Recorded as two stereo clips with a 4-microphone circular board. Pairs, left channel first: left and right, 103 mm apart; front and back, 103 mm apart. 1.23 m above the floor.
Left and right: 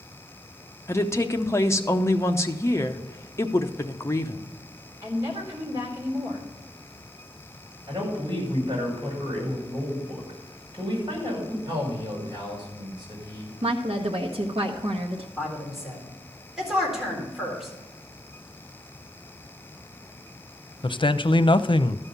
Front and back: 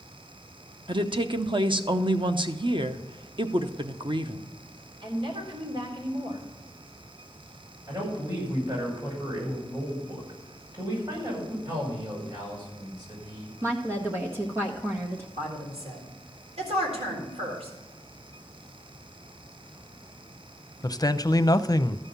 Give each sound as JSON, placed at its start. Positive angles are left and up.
{"t": 0.9, "sound": "a woman speaking", "azimuth_deg": 150, "distance_m": 0.8}
{"t": 5.0, "sound": "a woman speaking", "azimuth_deg": -145, "distance_m": 3.0}
{"t": 7.9, "sound": "a woman speaking", "azimuth_deg": -135, "distance_m": 5.5}
{"t": 11.7, "sound": "a man speaking", "azimuth_deg": -135, "distance_m": 5.0}
{"t": 13.6, "sound": "a woman speaking", "azimuth_deg": -115, "distance_m": 1.1}
{"t": 15.4, "sound": "a woman speaking", "azimuth_deg": -175, "distance_m": 4.0}
{"t": 20.8, "sound": "a man speaking", "azimuth_deg": 55, "distance_m": 0.5}